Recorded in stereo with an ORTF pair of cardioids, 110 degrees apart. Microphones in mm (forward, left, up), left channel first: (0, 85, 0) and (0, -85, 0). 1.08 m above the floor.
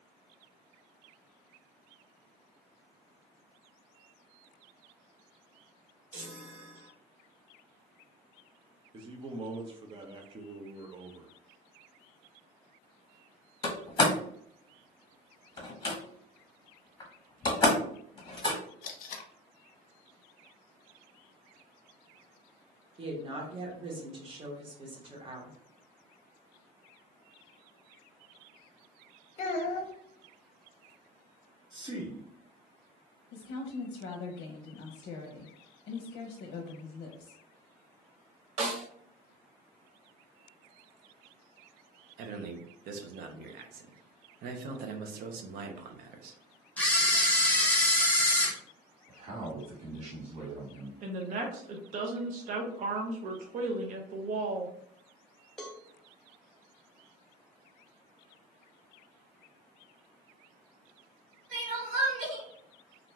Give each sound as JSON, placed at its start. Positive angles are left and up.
{"t": 6.1, "sound": "a chime", "azimuth_deg": -50, "distance_m": 1.4}
{"t": 8.9, "sound": "a man speaking", "azimuth_deg": -30, "distance_m": 0.6}
{"t": 13.6, "sound": "a door slam", "azimuth_deg": 25, "distance_m": 1.1}
{"t": 18.8, "sound": "tape being pulled", "azimuth_deg": 55, "distance_m": 0.6}
{"t": 23.0, "sound": "a woman speaking", "azimuth_deg": -30, "distance_m": 1.0}
{"t": 29.4, "sound": "a child speaking", "azimuth_deg": 40, "distance_m": 0.7}
{"t": 31.7, "sound": "a man speaking", "azimuth_deg": -40, "distance_m": 1.4}
{"t": 33.3, "sound": "a woman speaking", "azimuth_deg": 65, "distance_m": 0.6}
{"t": 38.6, "sound": "a snare drum", "azimuth_deg": -40, "distance_m": 0.6}
{"t": 42.2, "sound": "a man speaking", "azimuth_deg": -65, "distance_m": 0.6}
{"t": 46.8, "sound": "a camera shutter", "azimuth_deg": 10, "distance_m": 0.7}
{"t": 49.1, "sound": "a man speaking", "azimuth_deg": -50, "distance_m": 1.8}
{"t": 51.0, "sound": "a woman speaking", "azimuth_deg": -50, "distance_m": 0.6}
{"t": 55.6, "sound": "a cowbell", "azimuth_deg": 5, "distance_m": 0.6}
{"t": 61.5, "sound": "crying", "azimuth_deg": -50, "distance_m": 1.7}